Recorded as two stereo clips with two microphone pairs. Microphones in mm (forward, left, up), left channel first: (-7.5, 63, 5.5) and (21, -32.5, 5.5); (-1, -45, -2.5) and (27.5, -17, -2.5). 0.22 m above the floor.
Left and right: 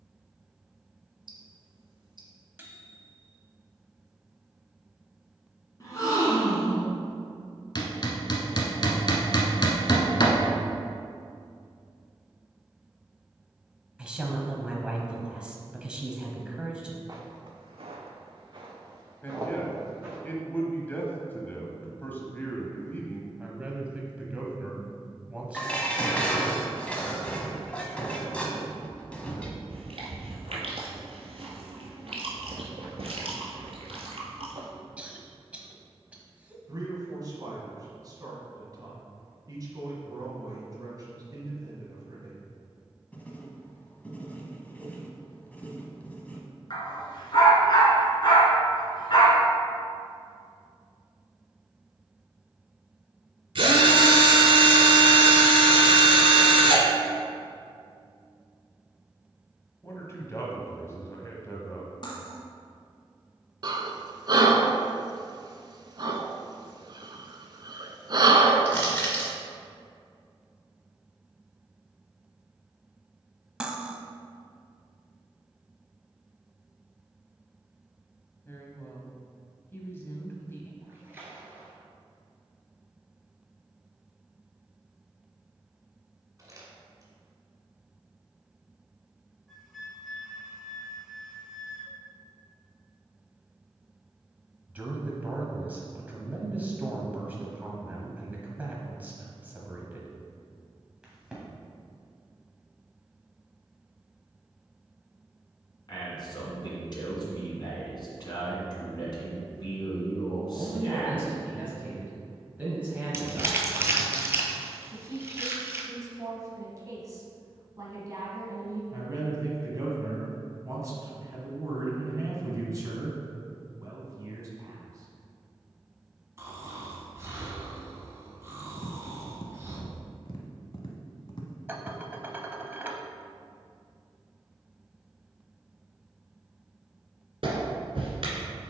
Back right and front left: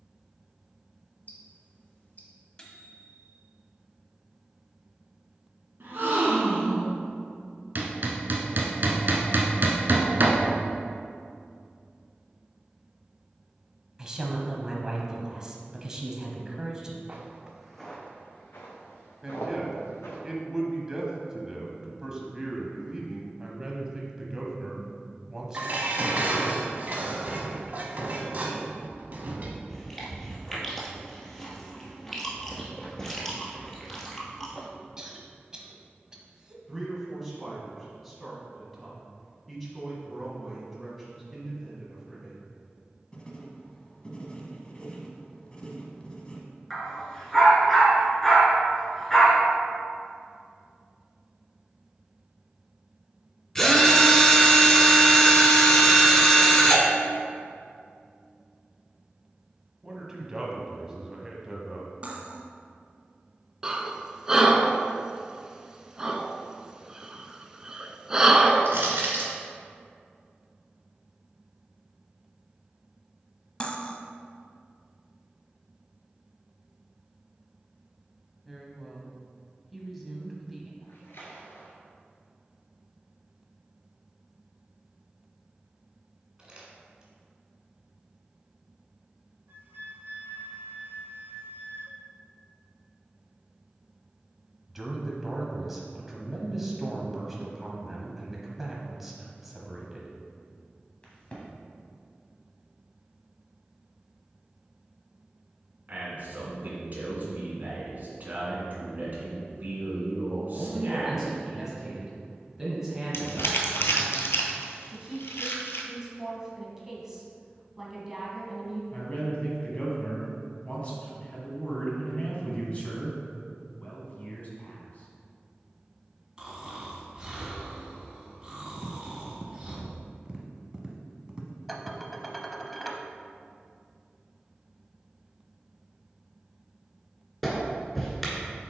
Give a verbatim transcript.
I shall not let my wife the less, because she has had the courage to... And yet, it would be death to them to persevere in believing. I rather think the governor wants... Three or four spiders start at a time, each going their own way in directions independent of their neighbor. One or two doubtful places I had dug up. Very well. He resumed with the... During the darkness, a tremendous storm burst upon them, and the combatants separated. And something tells me that it is time to let him feel your snap. Only for an instant he hesitated. Then his hand went up. To keep this henceforth in a case, like a dagger in a neat... I rather think the governor wants to have a word and a half with you, sir. Twelve years pass.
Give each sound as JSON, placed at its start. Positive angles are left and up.
{"t": 1.3, "sound": "ticking", "azimuth_deg": -100, "distance_m": 1.2}
{"t": 2.6, "sound": "a microwave", "azimuth_deg": -110, "distance_m": 0.8}
{"t": 5.8, "sound": "a gasp", "azimuth_deg": 55, "distance_m": 1.7}
{"t": 7.8, "sound": "hammering", "azimuth_deg": 70, "distance_m": 0.9}
{"t": 14.0, "sound": "a woman speaking", "azimuth_deg": -5, "distance_m": 1.0}
{"t": 17.1, "sound": "footsteps", "azimuth_deg": -20, "distance_m": 1.4}
{"t": 19.2, "sound": "a man speaking", "azimuth_deg": 90, "distance_m": 0.9}
{"t": 23.4, "sound": "a man speaking", "azimuth_deg": -15, "distance_m": 1.0}
{"t": 25.5, "sound": "dishes clattering", "azimuth_deg": 35, "distance_m": 0.8}
{"t": 29.7, "sound": "chewing", "azimuth_deg": -60, "distance_m": 1.6}
{"t": 35.0, "sound": "a cough", "azimuth_deg": -10, "distance_m": 1.0}
{"t": 36.7, "sound": "a man speaking", "azimuth_deg": -55, "distance_m": 1.5}
{"t": 43.1, "sound": "writing", "azimuth_deg": 175, "distance_m": 0.9}
{"t": 46.7, "sound": "a dog barking", "azimuth_deg": 140, "distance_m": 1.3}
{"t": 53.5, "sound": "a drill", "azimuth_deg": -60, "distance_m": 1.0}
{"t": 59.8, "sound": "a man speaking", "azimuth_deg": 105, "distance_m": 1.2}
{"t": 62.0, "sound": "cutlery clinking", "azimuth_deg": 85, "distance_m": 0.9}
{"t": 63.6, "sound": "breathing", "azimuth_deg": -30, "distance_m": 0.6}
{"t": 68.7, "sound": "crushing", "azimuth_deg": 35, "distance_m": 2.5}
{"t": 73.6, "sound": "cutlery clinking", "azimuth_deg": -150, "distance_m": 0.6}
{"t": 78.5, "sound": "a woman speaking", "azimuth_deg": 135, "distance_m": 1.2}
{"t": 80.8, "sound": "a splash", "azimuth_deg": -140, "distance_m": 1.6}
{"t": 86.4, "sound": "crumpling", "azimuth_deg": -25, "distance_m": 1.8}
{"t": 89.5, "sound": "a flute", "azimuth_deg": 20, "distance_m": 1.1}
{"t": 94.7, "sound": "a man speaking", "azimuth_deg": -40, "distance_m": 1.1}
{"t": 101.0, "sound": "a crack", "azimuth_deg": -150, "distance_m": 1.8}
{"t": 105.9, "sound": "a man speaking", "azimuth_deg": 75, "distance_m": 2.0}
{"t": 110.5, "sound": "a man speaking", "azimuth_deg": -30, "distance_m": 1.4}
{"t": 113.1, "sound": "crumpling", "azimuth_deg": -140, "distance_m": 0.9}
{"t": 114.9, "sound": "a woman speaking", "azimuth_deg": -35, "distance_m": 1.2}
{"t": 118.9, "sound": "a man speaking", "azimuth_deg": -105, "distance_m": 1.8}
{"t": 123.8, "sound": "a man speaking", "azimuth_deg": -110, "distance_m": 1.5}
{"t": 126.4, "sound": "snoring", "azimuth_deg": -20, "distance_m": 1.6}
{"t": 128.8, "sound": "tapping", "azimuth_deg": 100, "distance_m": 0.8}
{"t": 131.7, "sound": "dishes clattering", "azimuth_deg": -60, "distance_m": 0.6}
{"t": 137.4, "sound": "a clap", "azimuth_deg": -55, "distance_m": 2.0}